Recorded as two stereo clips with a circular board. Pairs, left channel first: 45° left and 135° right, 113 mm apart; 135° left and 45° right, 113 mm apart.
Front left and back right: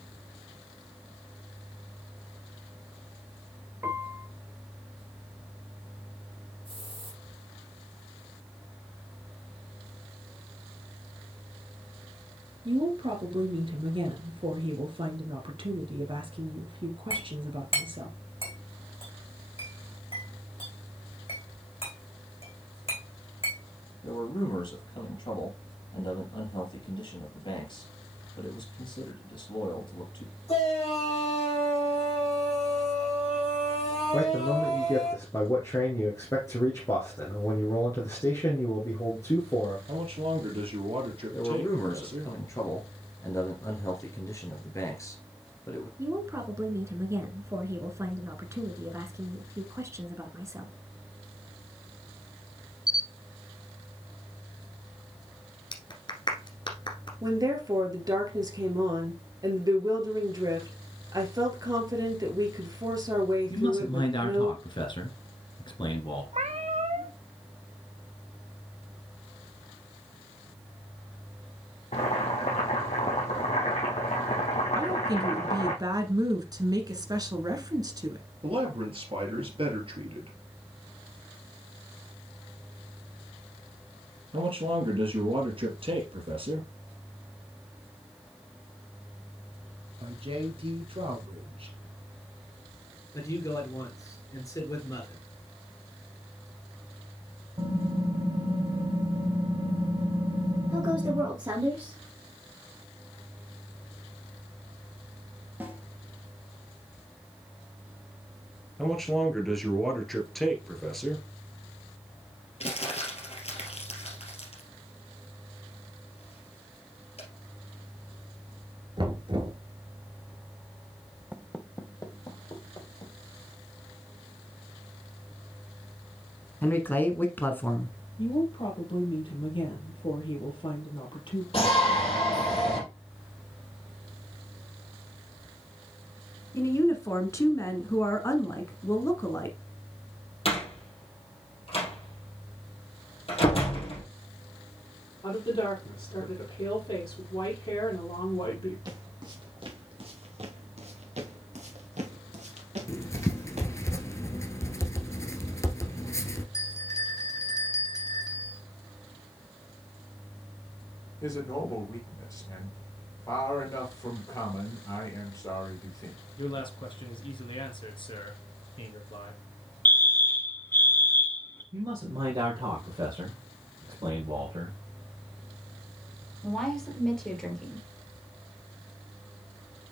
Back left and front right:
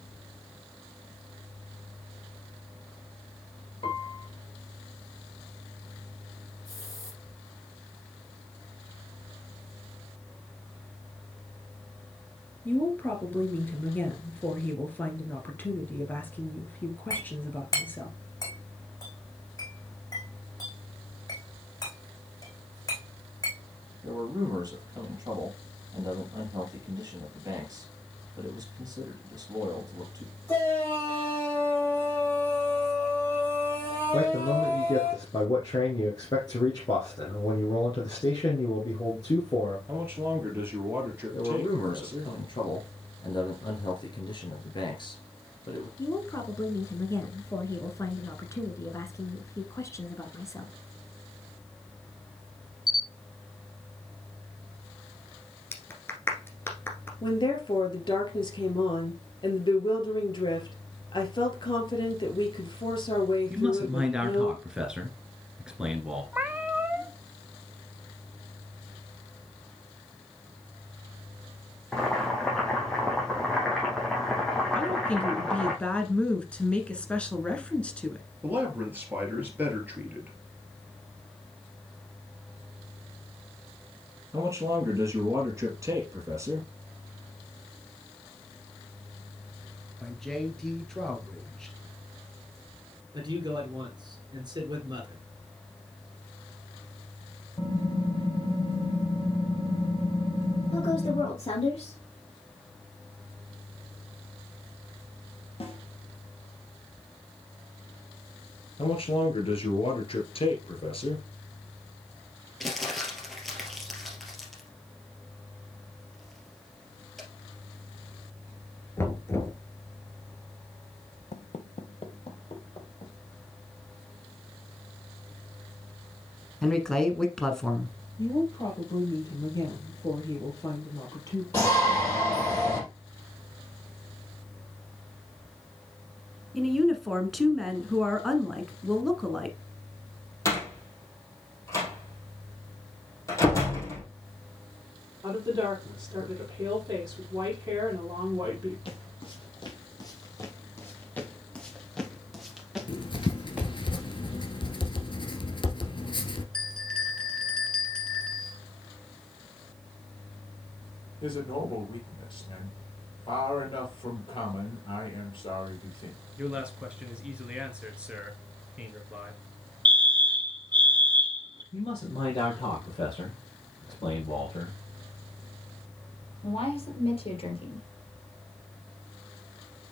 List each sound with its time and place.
3.8 s a piano: 160° left, 0.9 m
6.7 s a hiss: 80° left, 4 m
12.7 s a woman speaking: 155° right, 2.0 m
17.1 s a clink: 80° left, 4 m
24.0 s a man speaking: 10° left, 3.5 m
30.5 s a shout: 70° left, 4 m
34.1 s a man speaking: 95° left, 2 m
39.9 s a man speaking: 115° right, 3 m
41.3 s a man speaking: 100° left, 2 m
46.0 s a woman speaking: straight behind, 1.5 m
52.9 s a camera shutter: 90° left, 0.5 m
55.7 s a clap: 70° left, 1.5 m
57.2 s a woman speaking: 175° left, 2 m
63.5 s a man speaking: 35° left, 1.7 m
66.3 s a cat meowing: 120° right, 0.8 m
71.9 s boiling: 50° left, 2 m
74.8 s a woman speaking: 155° right, 1.2 m
78.4 s a man speaking: 115° right, 3 m
84.3 s a man speaking: 105° right, 3.5 m
90.0 s a man speaking: 140° right, 1.9 m
93.1 s a man speaking: 5° right, 2.5 m
97.6 s typing on a keyboard: 175° right, 4.5 m
100.7 s a woman speaking: 175° left, 2.5 m
105.6 s a snare drum: 155° left, 2.5 m
108.8 s a man speaking: 130° left, 2 m
112.6 s crumpling: 45° left, 2.5 m
119.0 s knocking: 165° right, 1.3 m
121.3 s footsteps: 145° left, 0.7 m; by 123.2 s 90° left, 3 m
126.6 s a man speaking: 60° left, 1.1 m
128.2 s a woman speaking: 80° left, 3 m
131.5 s a shout: 70° left, 4 m
136.5 s a woman speaking: 45° left, 1.1 m
140.4 s a door slam: 75° left, 3 m
145.2 s a woman speaking: 15° left, 3 m
148.8 s footsteps: 170° left, 2.5 m; by 153.7 s 120° right, 3.5 m
152.9 s writing: 105° left, 1.2 m
156.5 s a bell: 60° left, 1.6 m
161.2 s a man speaking: 100° left, 3.5 m
166.4 s a man speaking: 30° left, 1.9 m
169.8 s a fire alarm: 20° right, 3 m
171.7 s a man speaking: 175° left, 4 m
176.4 s a woman speaking: 130° left, 3 m